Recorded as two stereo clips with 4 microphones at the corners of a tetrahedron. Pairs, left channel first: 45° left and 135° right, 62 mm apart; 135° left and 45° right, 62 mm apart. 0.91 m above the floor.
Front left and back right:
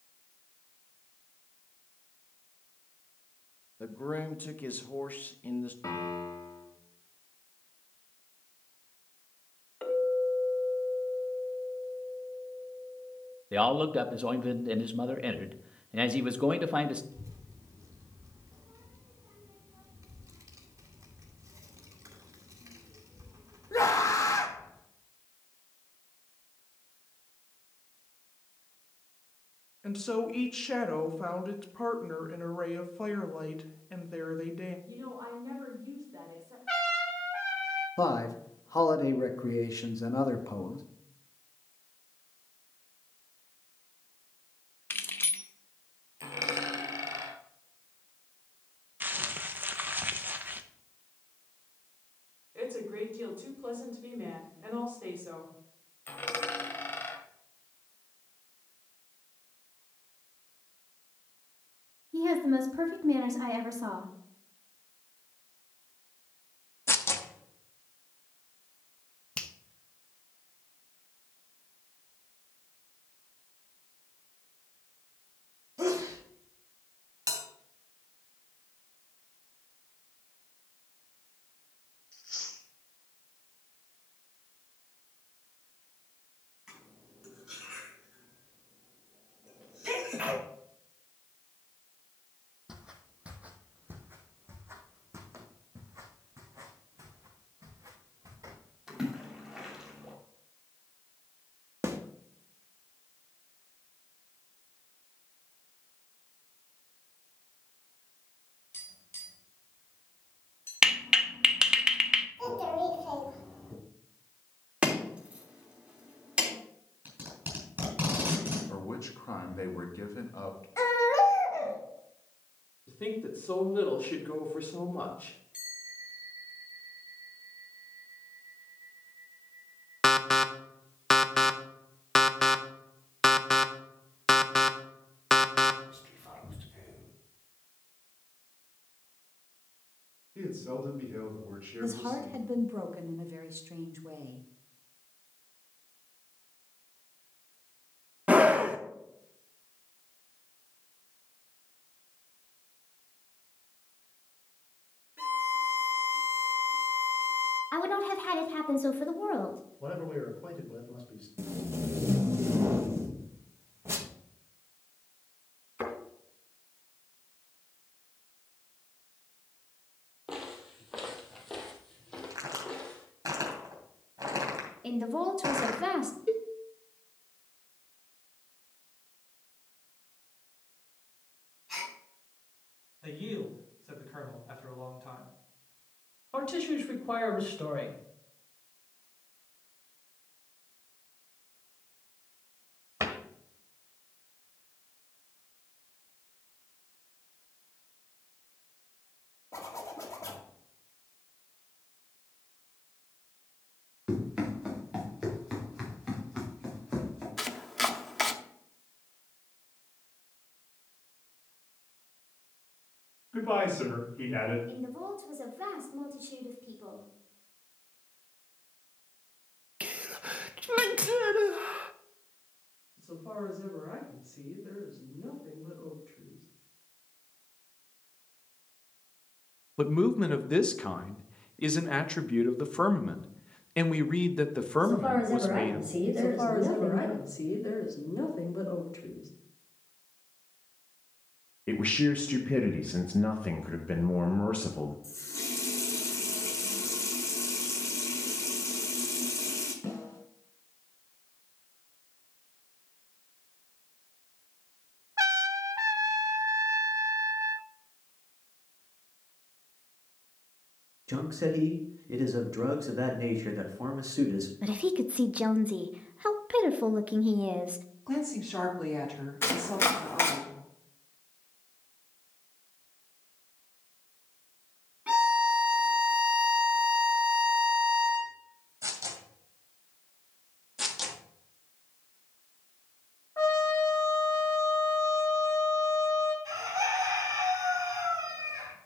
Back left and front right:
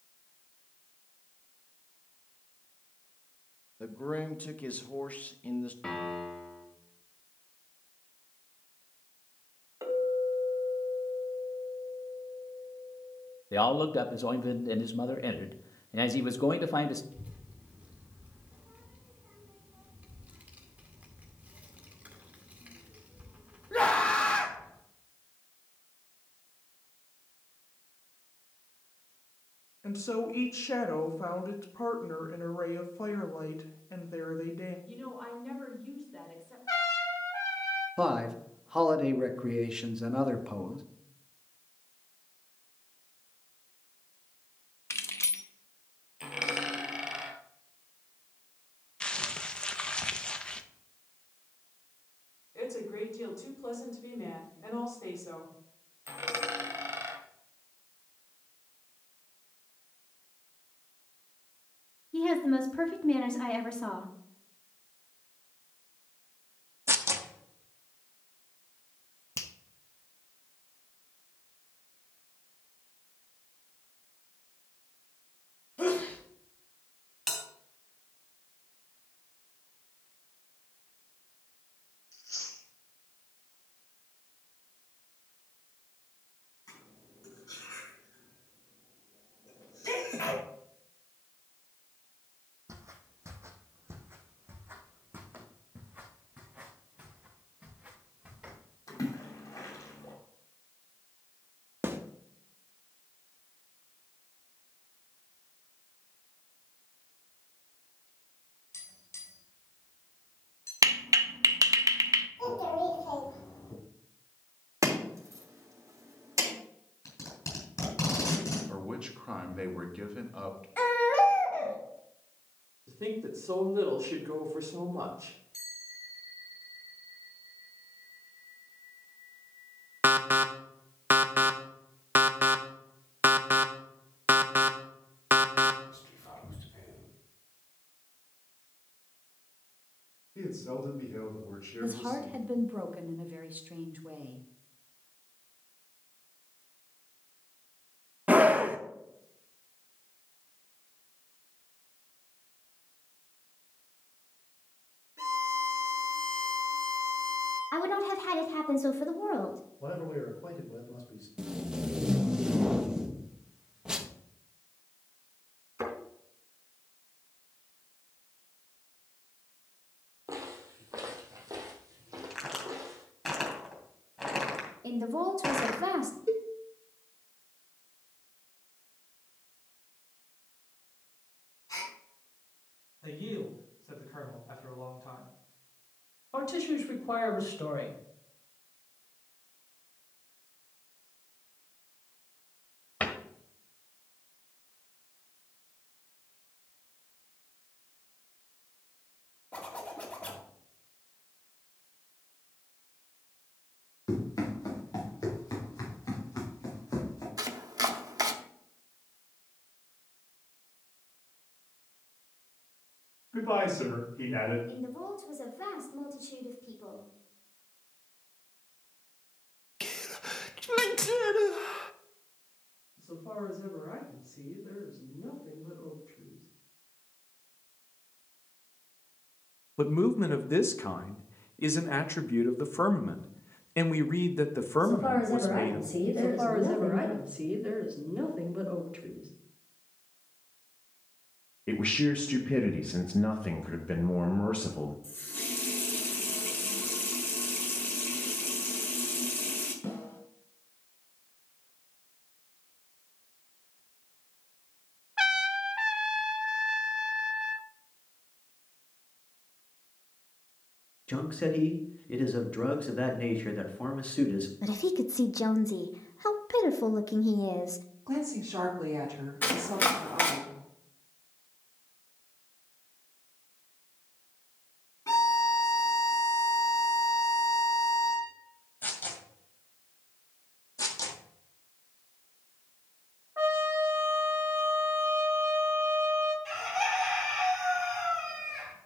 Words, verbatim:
The groom took his horse in the... They all looked up as Oyvind and his mother entered, and as he was going to find a... And so each shadow found its partner in a ray of firelight, and there they danced. You know, I never used that except... Five, holiday recreations and other poems. It's a great deal too pleasant to be mad, and I'll stay so. He has the most perfect manners I ever saw. Which crime they were given up. To think that so little should go for so much. He had seldom beheld or shared. His heart had been broken in a very strange way. I would not have had it happen so for the world. Whatever we are acquainted with must be... In the vault was a vast... They yield, said the colonel after a long time. Our tissues require restoring. Goodbye, sir, he added. In the vault was a vast multitude of people. So far as ever I can see, there is nothing but oak trees. But movement of this kind is an attribute of the firmament. And we read that the firmament so was made of... So far as ever I can see, there is nothing but oak trees. It was sheer stupidity, since nothing could have been more merciful. Junk, said he, it is of drugs of that nature that form a suitus. But if he could see Jonesy, how pitiful looking he is. Glancing sharply at her, he saw her eye.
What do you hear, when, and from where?
3.8 s a man speaking: 85° left, 0.8 m
5.8 s a piano: 60° left, 2 m
9.8 s a clink: 30° right, 3 m
13.5 s a man speaking: 155° left, 0.8 m
17.1 s a child speaking: 110° right, 2.0 m
23.7 s a scream: 70° left, 1.3 m
29.8 s a woman speaking: 125° left, 1.4 m
34.9 s a woman speaking: 135° right, 2.5 m
36.7 s a trumpet: 125° left, 4.5 m
38.0 s a man speaking: 35° left, 1.1 m
44.9 s keys jangling: 95° left, 0.7 m
46.2 s a dropped coin: 120° right, 1.8 m
49.0 s crumpling: 160° right, 0.7 m
52.5 s a woman speaking: 165° left, 4.5 m
56.1 s a dropped coin: 10° right, 1.4 m
62.1 s a woman speaking: 150° right, 1.6 m
66.9 s tearing paper: straight ahead, 0.9 m
69.4 s a finger snap: 110° left, 0.8 m
75.8 s a sneeze: 160° right, 1.8 m
77.3 s a bell: 130° right, 3 m
82.1 s chewing: 125° left, 5 m
86.7 s cutlery clinking: 140° left, 5.5 m
89.8 s a sneeze: 160° left, 2.5 m
92.7 s footsteps: 55° right, 1.6 m; by 98.6 s 115° right, 4 m
98.9 s a splash: 145° left, 2.5 m
101.8 s a snare drum: 95° right, 1.1 m
108.7 s tapping: 100° left, 5.5 m
110.8 s a clap: 55° right, 0.8 m
112.4 s a child speaking: 135° left, 4 m
114.8 s chopping: 65° right, 3 m
117.0 s tape being pulled: 165° left, 4.5 m
118.7 s a man speaking: 30° left, 1.6 m
120.8 s a baby crying: 80° left, 2.5 m
122.9 s a woman speaking: 15° right, 2.5 m
125.5 s a bell: 150° left, 6 m
130.0 s an alarm: 35° right, 0.7 m
135.9 s whispering: 135° left, 6 m
140.3 s a man speaking: 160° left, 3.5 m
141.8 s a woman speaking: 100° right, 1.4 m
148.3 s a scream: 85° right, 1.0 m
155.2 s a violin: 80° right, 3 m
157.7 s a woman speaking: 100° left, 1.4 m
159.8 s a man speaking: 120° left, 3 m
161.4 s tape being pulled: 115° right, 1.2 m
165.8 s a thud: 80° right, 3 m
170.3 s footsteps: 60° right, 1.9 m; by 173.1 s 30° right, 3 m
172.3 s a crack: 135° right, 2.5 m
174.8 s a woman speaking: 55° right, 1.6 m
176.3 s a cowbell: 65° right, 1.0 m
181.7 s a gasp: 135° left, 6 m
183.0 s a man speaking: 135° left, 5.5 m
186.3 s a woman speaking: 115° left, 3.5 m
193.0 s a cupboard door: 160° right, 1.3 m
199.5 s a zipper: 75° left, 2.5 m
204.1 s running footsteps: 145° left, 4.5 m; by 207.3 s 125° left, 6 m
207.4 s chopping: 45° right, 0.8 m
213.3 s a man speaking: 110° left, 6 m
214.7 s a woman speaking: 175° left, 3 m
219.8 s a sneeze: 155° right, 0.6 m
223.0 s a woman speaking: 135° left, 4.5 m
229.8 s a man speaking: 110° left, 0.8 m
234.8 s a woman speaking: 150° left, 5 m
236.1 s a woman speaking: 25° left, 1.5 m
241.7 s a man speaking: 85° left, 0.9 m
245.0 s a running tap: 85° left, 2.0 m
249.8 s a snare drum: 85° left, 4 m
255.2 s a trumpet: 120° right, 0.6 m
261.1 s a man speaking: 155° right, 1.2 m
264.6 s a woman speaking: 155° left, 0.8 m
268.1 s a woman speaking: 45° right, 1.9 m
269.4 s chopping: 85° left, 1.6 m
275.1 s a violin: 155° left, 2 m
278.8 s tearing paper: 165° right, 2.5 m
280.8 s tearing paper: 140° left, 1.6 m
283.4 s a trumpet: 5° left, 1.4 m
286.4 s a bird: 130° right, 3.5 m